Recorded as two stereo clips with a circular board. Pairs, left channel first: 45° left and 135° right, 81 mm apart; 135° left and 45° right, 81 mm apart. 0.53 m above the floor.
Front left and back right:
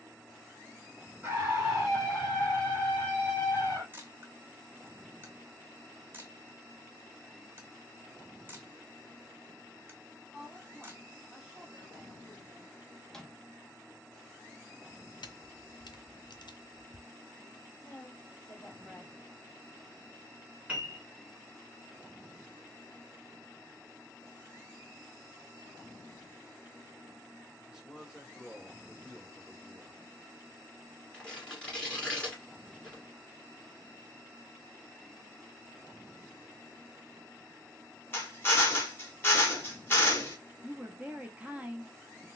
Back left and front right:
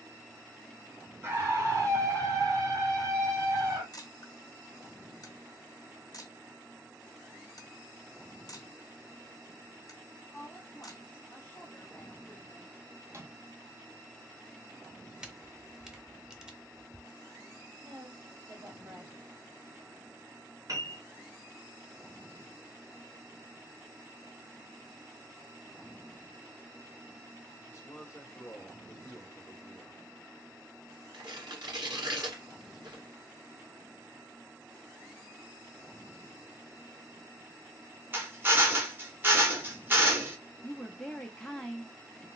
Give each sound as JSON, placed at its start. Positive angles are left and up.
{"t": 1.2, "sound": "a scream", "azimuth_deg": -80, "distance_m": 1.3}
{"t": 3.9, "sound": "a camera shutter", "azimuth_deg": 170, "distance_m": 1.1}
{"t": 10.3, "sound": "a woman speaking", "azimuth_deg": 165, "distance_m": 1.1}
{"t": 13.1, "sound": "a microwave", "azimuth_deg": -35, "distance_m": 0.7}
{"t": 15.2, "sound": "a camera shutter", "azimuth_deg": 35, "distance_m": 0.6}
{"t": 17.8, "sound": "a woman speaking", "azimuth_deg": -10, "distance_m": 1.9}
{"t": 20.7, "sound": "a piano", "azimuth_deg": -60, "distance_m": 1.2}
{"t": 27.7, "sound": "a man speaking", "azimuth_deg": 150, "distance_m": 1.5}
{"t": 31.1, "sound": "tearing paper", "azimuth_deg": -30, "distance_m": 1.6}
{"t": 38.1, "sound": "a drill", "azimuth_deg": 5, "distance_m": 1.0}
{"t": 40.6, "sound": "a woman speaking", "azimuth_deg": -155, "distance_m": 0.7}